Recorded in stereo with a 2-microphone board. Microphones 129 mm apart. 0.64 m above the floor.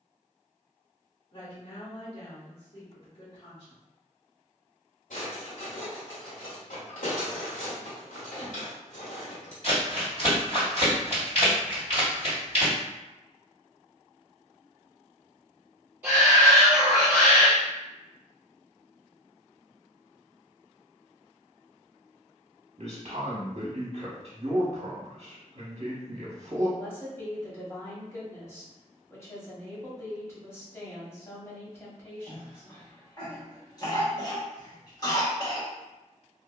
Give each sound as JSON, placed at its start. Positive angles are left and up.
{"t": 1.3, "sound": "a woman speaking", "side_deg": 40, "distance_m": 1.6}
{"t": 5.1, "sound": "a drawer", "side_deg": 85, "distance_m": 1.5}
{"t": 9.6, "sound": "crumpling", "side_deg": 55, "distance_m": 1.9}
{"t": 16.0, "sound": "a shout", "side_deg": -15, "distance_m": 1.1}
{"t": 22.8, "sound": "a man speaking", "side_deg": -45, "distance_m": 0.8}
{"t": 26.8, "sound": "a woman speaking", "side_deg": 20, "distance_m": 1.0}
{"t": 32.3, "sound": "a cough", "side_deg": 30, "distance_m": 1.2}